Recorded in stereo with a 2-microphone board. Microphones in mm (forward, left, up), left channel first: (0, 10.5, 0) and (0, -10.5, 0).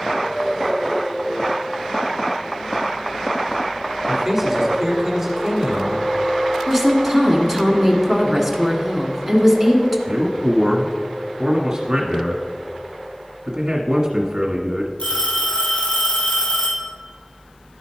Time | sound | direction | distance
4.1 | a man speaking | 15° right (ahead or behind) | 1.4 m
6.7 | a woman speaking | centre (ahead or behind) | 1.3 m
10.1 | a man speaking | 35° right (ahead or behind) | 1.4 m
15.0 | a phone ringing | 75° left (ahead or behind) | 2.5 m